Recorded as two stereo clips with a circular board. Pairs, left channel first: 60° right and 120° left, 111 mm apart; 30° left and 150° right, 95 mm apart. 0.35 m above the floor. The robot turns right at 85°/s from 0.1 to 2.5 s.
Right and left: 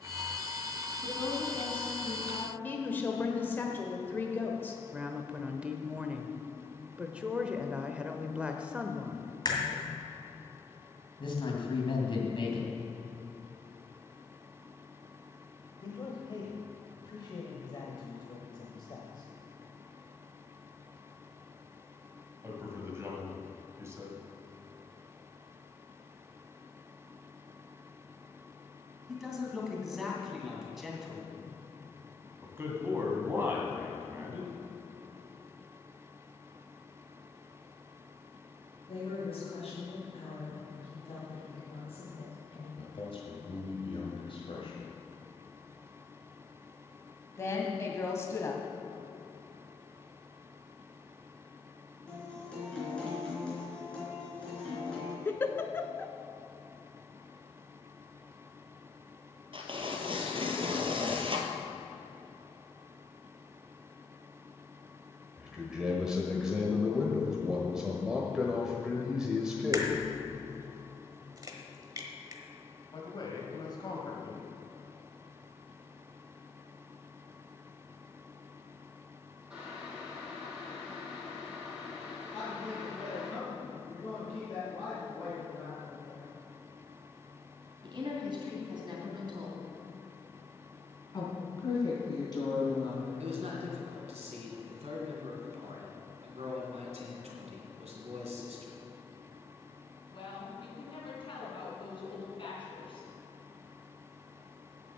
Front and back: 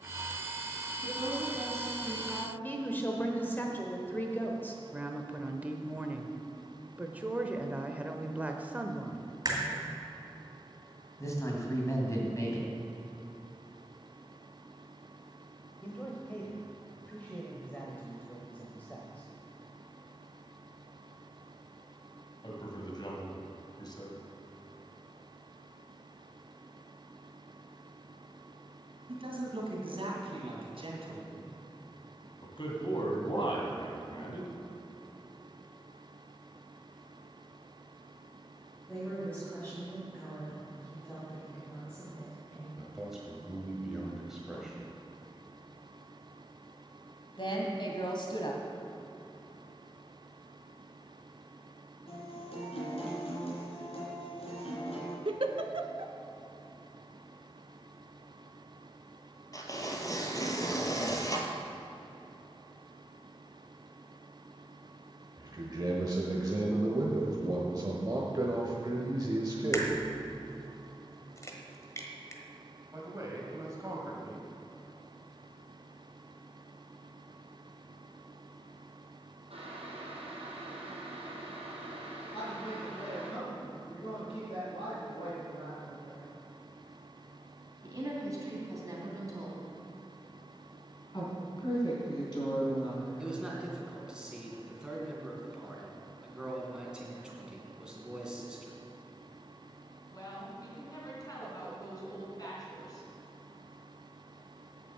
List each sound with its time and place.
1.0 s a woman speaking: 155° right, 2.5 m; by 2.5 s 30° right, 2.5 m
2.6 s a woman speaking: 10° right, 1.1 m
4.9 s a woman speaking: straight behind, 0.9 m
9.4 s a crack: 105° right, 2.5 m
11.2 s a man speaking: 25° right, 2 m
15.8 s a man speaking: 35° right, 1.2 m
22.4 s a man speaking: 60° left, 1.8 m
29.1 s a man speaking: 150° right, 2.5 m
32.4 s a man speaking: 55° left, 2.5 m
38.9 s a woman speaking: 45° right, 3 m
42.8 s a man speaking: 65° right, 1.8 m
47.4 s a woman speaking: 5° left, 1.9 m
52.1 s a guitar: 20° left, 3.5 m
55.2 s a giggle: 130° right, 0.7 m
59.5 s tearing paper: 80° left, 1.3 m
65.4 s a man speaking: 160° right, 1.2 m
69.7 s a crack: 75° left, 1.2 m
72.9 s a man speaking: 100° right, 2 m
79.5 s boiling: 160° right, 3 m
82.3 s a man speaking: 5° left, 4.5 m
87.8 s a woman speaking: 160° left, 3 m
91.1 s a woman speaking: 10° right, 3.5 m
93.2 s a man speaking: 130° left, 2.5 m
100.1 s a woman speaking: 20° right, 3.5 m